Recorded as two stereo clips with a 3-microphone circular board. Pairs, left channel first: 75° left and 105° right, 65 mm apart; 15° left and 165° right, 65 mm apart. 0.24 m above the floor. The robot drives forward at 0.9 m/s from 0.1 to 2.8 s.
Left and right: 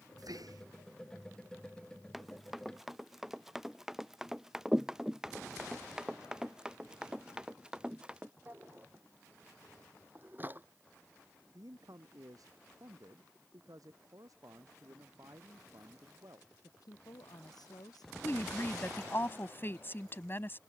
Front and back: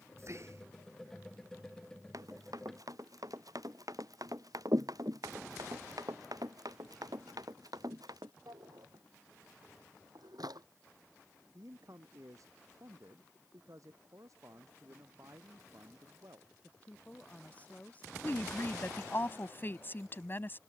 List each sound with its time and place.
0.2 s whispering: 125° right
2.1 s running footsteps: 165° left; by 8.3 s straight behind
8.5 s a drawer: 165° right
11.5 s a man speaking: 130° right
16.6 s a woman speaking: 80° left
18.2 s a woman speaking: 45° left